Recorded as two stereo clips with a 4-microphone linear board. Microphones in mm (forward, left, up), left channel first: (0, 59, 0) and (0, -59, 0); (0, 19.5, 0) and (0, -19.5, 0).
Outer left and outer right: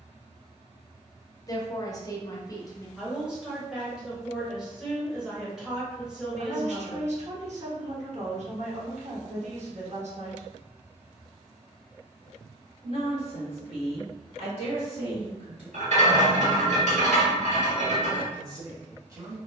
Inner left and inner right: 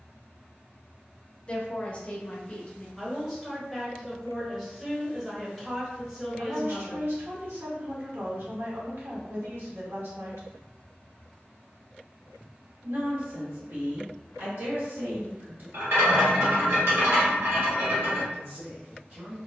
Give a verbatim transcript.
Therefore I stayed my feet. I will start back to the fort as soon as I have talked with Sylvia's mother. I've traced twenty-seven hundred dollars on my other account. Made use of it last night. Nonsense, Bee. I dare say you could do it. Say, John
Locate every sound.
1.5 s a woman speaking: 30° left (ahead or behind), 0.6 m
3.0 s a woman speaking: 5° right (ahead or behind), 1.2 m
6.4 s a woman speaking: 65° right (ahead or behind), 1.0 m
12.8 s a woman speaking: 50° right (ahead or behind), 1.6 m
15.7 s a rattle: 70° right (ahead or behind), 1.1 m
18.3 s a man speaking: 25° right (ahead or behind), 1.5 m